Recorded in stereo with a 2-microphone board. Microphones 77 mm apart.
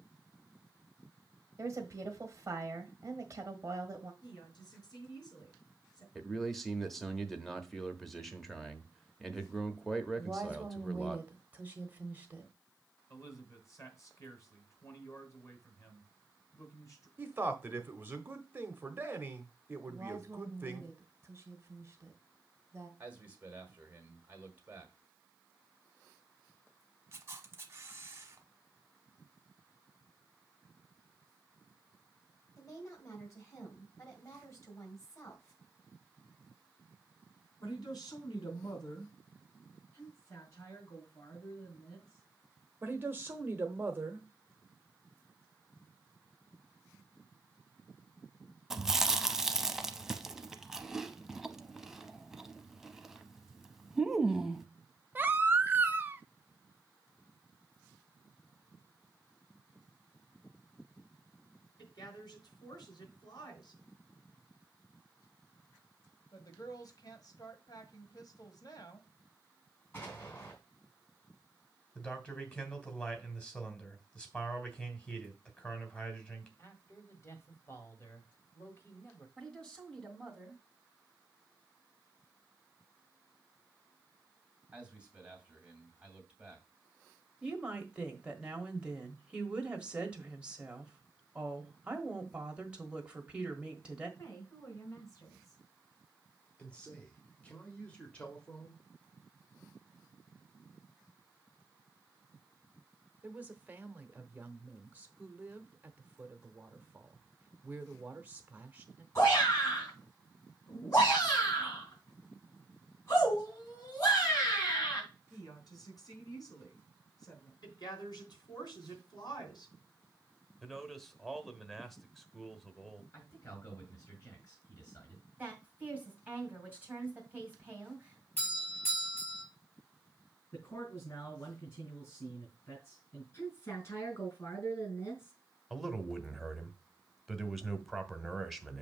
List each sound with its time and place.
1.6 s a woman speaking: 40° right (ahead or behind), 1.4 m
4.2 s a woman speaking: 65° left (ahead or behind), 3.5 m
6.2 s a man speaking: 5° left (ahead or behind), 1.0 m
10.2 s a woman speaking: 25° right (ahead or behind), 1.3 m
13.1 s a man speaking: 40° left (ahead or behind), 2 m
17.2 s a man speaking: 25° right (ahead or behind), 1.1 m
19.9 s a woman speaking: 35° right (ahead or behind), 1.6 m
23.0 s a man speaking: 25° right (ahead or behind), 1.6 m
27.1 s a camera shutter: 35° right (ahead or behind), 1.0 m
32.6 s a woman speaking: 40° left (ahead or behind), 2.5 m
37.6 s a man speaking: 55° left (ahead or behind), 3.5 m
39.9 s a woman speaking: 50° left (ahead or behind), 4.5 m
42.8 s a man speaking: 30° right (ahead or behind), 0.9 m
48.7 s chewing: 5° right (ahead or behind), 0.6 m
55.1 s a baby crying: 25° right (ahead or behind), 0.6 m
61.8 s a woman speaking: 65° left (ahead or behind), 3.5 m
66.3 s a woman speaking: 55° left (ahead or behind), 1.5 m
69.9 s an explosion: 35° left (ahead or behind), 2.5 m
72.0 s a man speaking: 15° left (ahead or behind), 1.8 m
76.6 s a man speaking: 35° left (ahead or behind), 1.9 m
79.4 s a man speaking: 10° left (ahead or behind), 2 m
84.7 s a man speaking: 15° right (ahead or behind), 2.5 m
87.4 s a woman speaking: 15° right (ahead or behind), 1.5 m
94.2 s a woman speaking: 45° left (ahead or behind), 3 m
96.6 s a man speaking: 15° left (ahead or behind), 1.3 m
103.2 s a woman speaking: 20° right (ahead or behind), 0.9 m
109.2 s a shout: 40° left (ahead or behind), 3.5 m
115.3 s a woman speaking: 55° left (ahead or behind), 3.5 m
117.6 s a woman speaking: 65° left (ahead or behind), 3.5 m
120.6 s a man speaking: 5° left (ahead or behind), 0.9 m
123.1 s a man speaking: 50° left (ahead or behind), 5 m
125.4 s a woman speaking: 20° right (ahead or behind), 2 m
128.4 s a doorbell: 25° left (ahead or behind), 3 m
130.5 s a man speaking: 35° left (ahead or behind), 4 m
133.3 s a woman speaking: 35° left (ahead or behind), 4.5 m
135.7 s a man speaking: centre (ahead or behind), 1.1 m